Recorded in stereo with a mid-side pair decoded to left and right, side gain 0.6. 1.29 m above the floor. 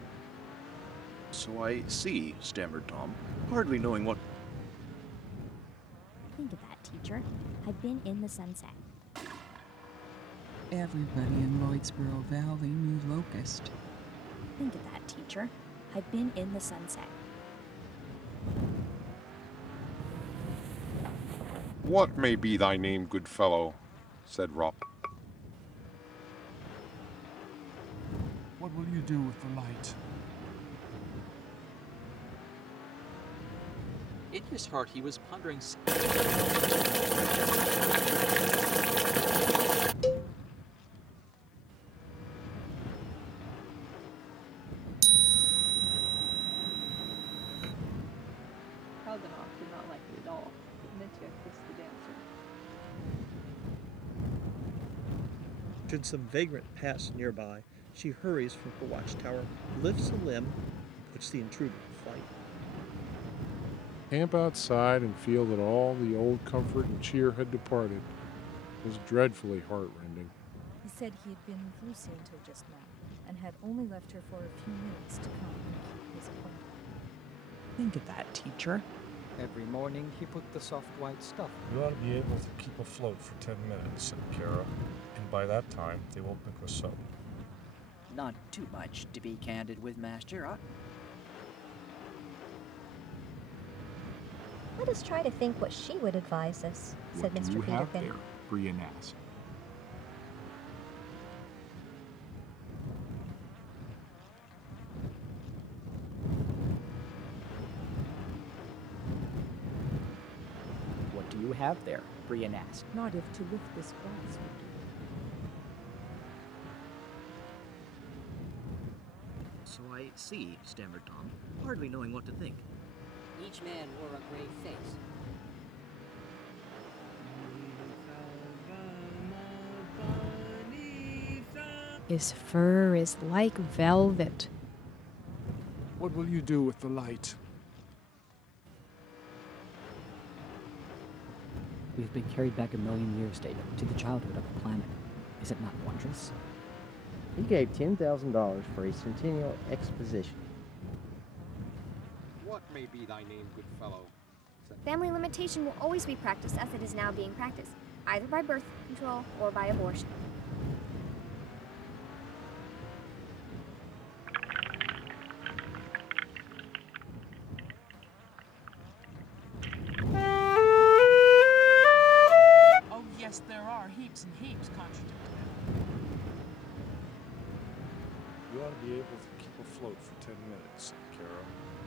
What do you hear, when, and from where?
1.3 s a man speaking: 40° right
6.4 s a woman speaking: 45° left
9.2 s a gunshot: 35° right
10.7 s a woman speaking: 50° right
14.6 s a woman speaking: 15° right
20.0 s footsteps: 50° right
21.8 s a man speaking: 5° right
24.8 s frying: straight ahead
28.6 s a man speaking: 50° right
34.3 s a man speaking: 35° right
35.9 s boiling: 10° right
40.0 s a cowbell: 15° left
45.0 s a chime: 65° right
49.0 s a woman speaking: 30° right
55.9 s a man speaking: 60° right
64.1 s a man speaking: 50° left
70.8 s a woman speaking: 45° right
77.8 s a woman speaking: 40° right
79.4 s a man speaking: 50° left
81.7 s a man speaking: 65° right
88.1 s a man speaking: 35° left
94.8 s a woman speaking: 55° right
97.1 s a man speaking: 50° right
111.1 s a man speaking: 55° right
112.9 s a woman speaking: 50° right
119.7 s a man speaking: 60° right
123.4 s a man speaking: 25° right
127.2 s singing: 35° right
132.1 s a woman speaking: 25° left
136.0 s a man speaking: 30° left
142.0 s a man speaking: 5° right
147.4 s a man speaking: 15° left
152.4 s a man speaking: 65° right
154.9 s a woman speaking: 70° right
164.3 s keys jangling: 65° right
170.1 s a flute: 45° left
172.9 s a woman speaking: 45° right
178.5 s a man speaking: 35° left